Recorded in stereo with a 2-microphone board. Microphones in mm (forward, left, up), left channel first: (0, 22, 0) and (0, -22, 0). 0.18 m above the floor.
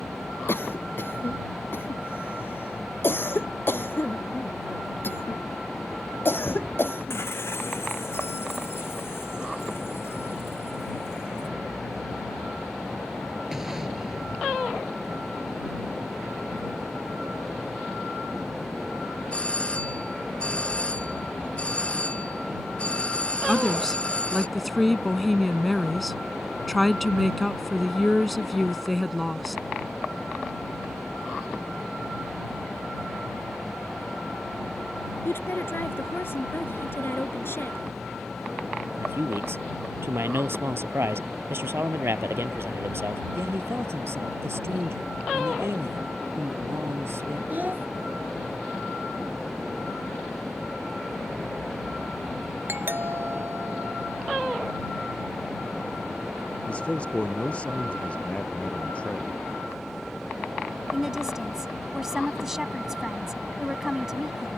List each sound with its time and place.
0.5 s a cough: 55° left (ahead or behind)
7.1 s dishes clattering: 65° left (ahead or behind)
13.5 s an explosion: 10° right (ahead or behind)
19.3 s a doorbell: 30° left (ahead or behind)
23.5 s a woman speaking: 5° left (ahead or behind)
35.2 s a woman speaking: 60° left (ahead or behind)
39.0 s a man speaking: 65° right (ahead or behind)
43.3 s a man speaking: 75° right (ahead or behind)
47.5 s a child speaking: 40° right (ahead or behind)
52.7 s a doorbell: 55° right (ahead or behind)
56.7 s a man speaking: 30° left (ahead or behind)
60.9 s a woman speaking: 10° right (ahead or behind)